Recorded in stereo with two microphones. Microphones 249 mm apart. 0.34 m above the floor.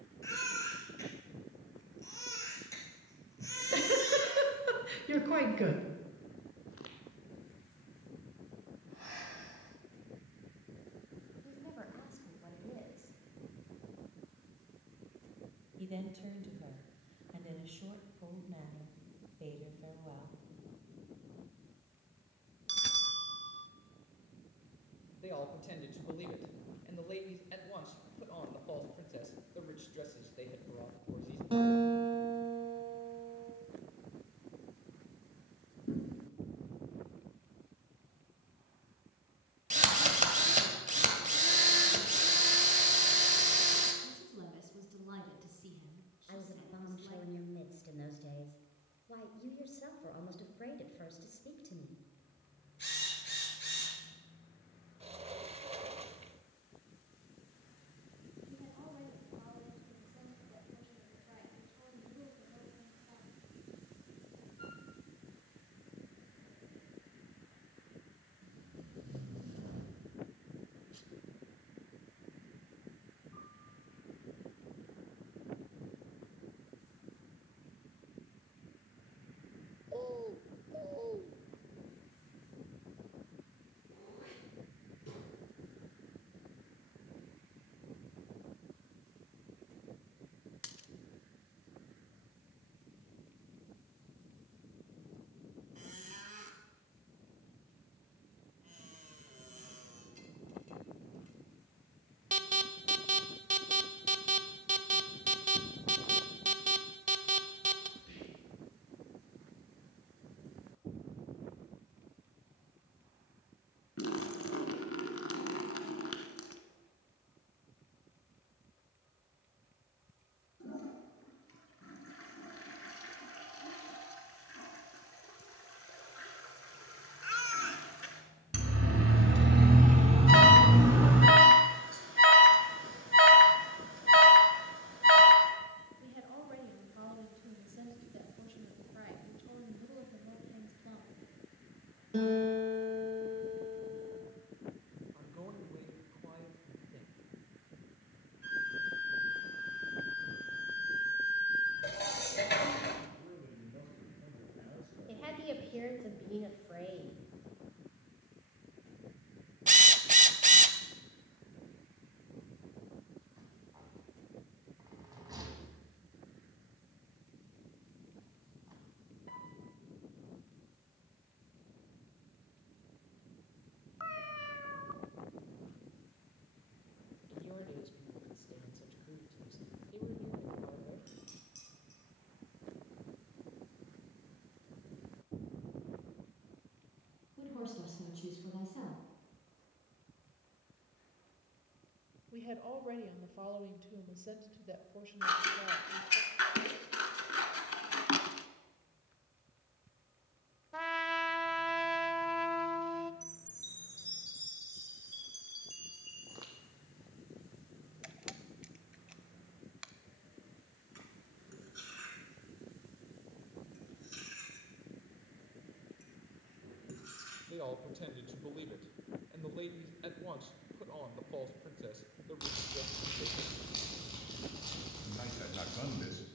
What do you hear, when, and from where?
0.2 s a baby crying: 10° left (ahead or behind), 3 m
3.4 s a giggle: 45° right (ahead or behind), 1.4 m
6.7 s footsteps: 65° left (ahead or behind), 1.1 m; by 7.7 s 50° left (ahead or behind), 1.4 m
8.9 s breathing: 75° left (ahead or behind), 7.5 m
11.4 s a woman speaking: 10° left (ahead or behind), 2.5 m
15.8 s a woman speaking: 25° right (ahead or behind), 1.9 m
22.7 s a bell: 50° right (ahead or behind), 0.5 m
25.2 s a man speaking: 30° left (ahead or behind), 1.4 m
31.5 s a guitar: 20° right (ahead or behind), 1.8 m
35.9 s a thud: 60° left (ahead or behind), 6.5 m
39.7 s a drill: 30° right (ahead or behind), 1.7 m
44.0 s a woman speaking: 65° right (ahead or behind), 3 m
46.3 s a woman speaking: 45° left (ahead or behind), 1.6 m
52.8 s a drill: 45° left (ahead or behind), 5.5 m
55.0 s a sliding door: 25° right (ahead or behind), 0.5 m
58.5 s a woman speaking: 20° right (ahead or behind), 3.5 m
64.6 s a flute: 25° left (ahead or behind), 2.5 m
68.4 s tape being pulled: 65° right (ahead or behind), 0.8 m
73.3 s a piano: 5° left (ahead or behind), 5.5 m
79.9 s a bird: 15° right (ahead or behind), 0.6 m
83.9 s throat clearing: 85° left, 5.5 m
90.6 s a dropped coin: 65° left (ahead or behind), 0.6 m
95.8 s a squeak: 30° right (ahead or behind), 1.7 m
102.3 s an alarm: 30° right (ahead or behind), 0.8 m
108.0 s whispering: 65° left (ahead or behind), 7 m
114.0 s a splash: 65° left (ahead or behind), 1.1 m
120.6 s a toilet flushing: 65° left (ahead or behind), 2 m
127.2 s a baby crying: 60° left (ahead or behind), 0.9 m
128.5 s a siren: 70° right (ahead or behind), 2 m; by 131.3 s 5° right (ahead or behind), 3.5 m
130.3 s an alarm: 55° right (ahead or behind), 1.7 m
136.0 s a woman speaking: 55° right (ahead or behind), 1.6 m
142.1 s a guitar: 30° right (ahead or behind), 3.5 m
145.1 s a man speaking: 20° right (ahead or behind), 1.4 m
148.4 s a flute: 85° right, 3 m
151.8 s dishes clattering: 45° left (ahead or behind), 1.0 m
153.2 s a man speaking: 35° right (ahead or behind), 1.7 m
155.1 s a woman speaking: 5° right (ahead or behind), 1.3 m
159.7 s a drill: 30° right (ahead or behind), 0.6 m
163.4 s a rattle: 15° right (ahead or behind), 2.5 m
169.3 s a piano: 35° left (ahead or behind), 1.8 m
174.0 s a cat meowing: 80° left, 0.7 m
177.3 s a man speaking: 20° left (ahead or behind), 1.4 m
181.1 s dishes clattering: 65° left (ahead or behind), 5 m
187.4 s a woman speaking: 25° left (ahead or behind), 5 m
192.3 s a woman speaking: 30° right (ahead or behind), 1.1 m
195.2 s scissors: 65° left (ahead or behind), 0.6 m
200.7 s a trumpet: centre (ahead or behind), 0.7 m
203.2 s a chime: 70° right (ahead or behind), 2.5 m
206.3 s footsteps: 15° right (ahead or behind), 2.0 m
208.0 s a camera shutter: 5° right (ahead or behind), 0.6 m
210.9 s cutlery clinking: 80° right, 3 m
217.5 s a man speaking: 20° right (ahead or behind), 1.0 m
222.4 s crumpling: 15° left (ahead or behind), 3.5 m
225.1 s a man speaking: 10° left (ahead or behind), 2 m